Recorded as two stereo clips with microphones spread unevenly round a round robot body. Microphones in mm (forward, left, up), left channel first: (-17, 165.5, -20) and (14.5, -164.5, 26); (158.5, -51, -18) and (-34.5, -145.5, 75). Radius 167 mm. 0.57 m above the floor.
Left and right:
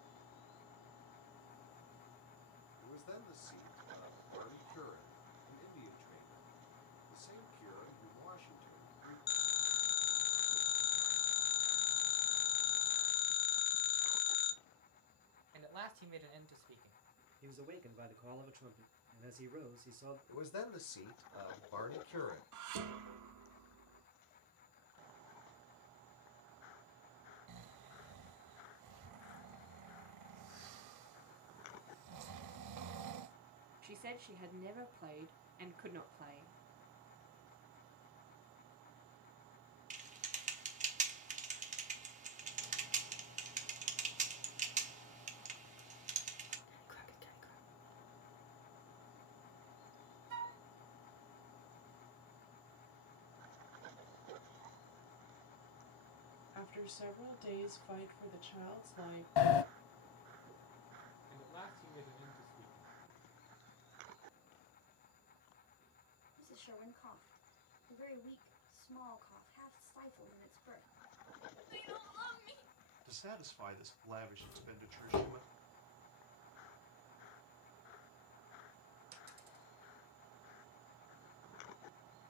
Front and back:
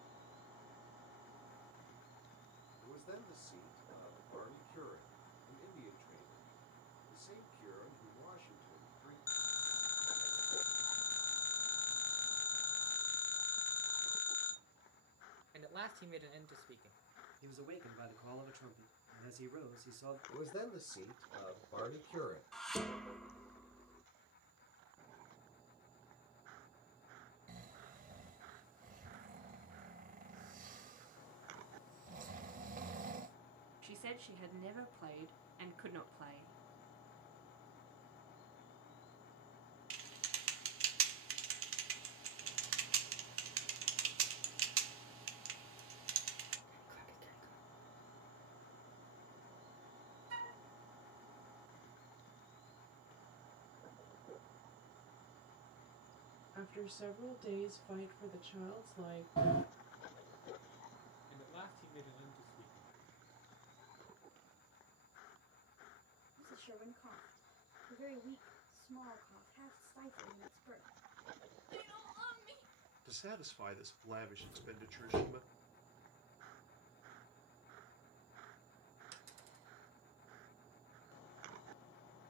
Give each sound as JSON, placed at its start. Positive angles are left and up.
{"t": 2.8, "sound": "a man speaking", "azimuth_deg": 65, "distance_m": 3.0}
{"t": 9.3, "sound": "a phone ringing", "azimuth_deg": 65, "distance_m": 0.7}
{"t": 15.5, "sound": "a man speaking", "azimuth_deg": -105, "distance_m": 1.7}
{"t": 17.4, "sound": "a man speaking", "azimuth_deg": -155, "distance_m": 1.5}
{"t": 20.3, "sound": "a man speaking", "azimuth_deg": 90, "distance_m": 2.0}
{"t": 22.5, "sound": "dishes clattering", "azimuth_deg": -50, "distance_m": 0.7}
{"t": 27.5, "sound": "snoring", "azimuth_deg": -115, "distance_m": 0.6}
{"t": 33.8, "sound": "a woman speaking", "azimuth_deg": -145, "distance_m": 1.1}
{"t": 39.9, "sound": "typing on a keyboard", "azimuth_deg": -150, "distance_m": 1.0}
{"t": 46.7, "sound": "whispering", "azimuth_deg": 135, "distance_m": 2.0}
{"t": 50.3, "sound": "a flute", "azimuth_deg": -125, "distance_m": 0.9}
{"t": 56.5, "sound": "a woman speaking", "azimuth_deg": 115, "distance_m": 3.0}
{"t": 59.4, "sound": "a sliding door", "azimuth_deg": 115, "distance_m": 0.7}
{"t": 61.3, "sound": "a man speaking", "azimuth_deg": 30, "distance_m": 1.4}
{"t": 66.4, "sound": "a woman speaking", "azimuth_deg": 100, "distance_m": 4.0}
{"t": 71.7, "sound": "crying", "azimuth_deg": 120, "distance_m": 1.7}
{"t": 73.0, "sound": "a man speaking", "azimuth_deg": -105, "distance_m": 1.8}
{"t": 74.4, "sound": "a doorbell", "azimuth_deg": 110, "distance_m": 2.5}
{"t": 79.1, "sound": "a dropped coin", "azimuth_deg": -145, "distance_m": 1.9}